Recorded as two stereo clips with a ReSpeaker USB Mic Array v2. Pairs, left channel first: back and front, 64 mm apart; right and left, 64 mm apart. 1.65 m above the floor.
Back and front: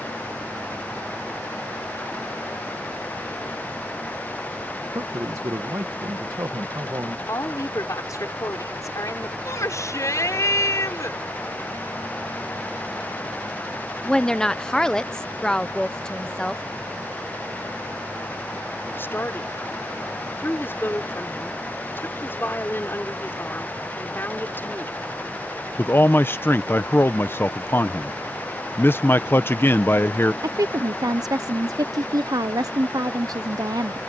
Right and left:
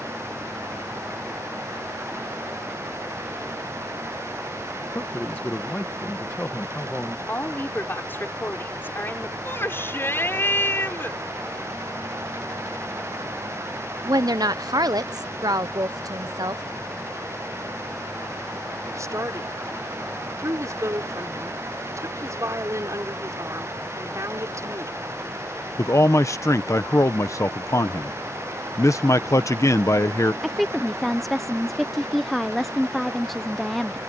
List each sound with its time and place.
4.9 s a man speaking: 30° right
7.3 s a woman speaking: 145° right
9.4 s a shout: 145° right
14.1 s a woman speaking: 100° left
18.9 s a woman speaking: 125° left
25.8 s a man speaking: 125° right
30.4 s a woman speaking: straight ahead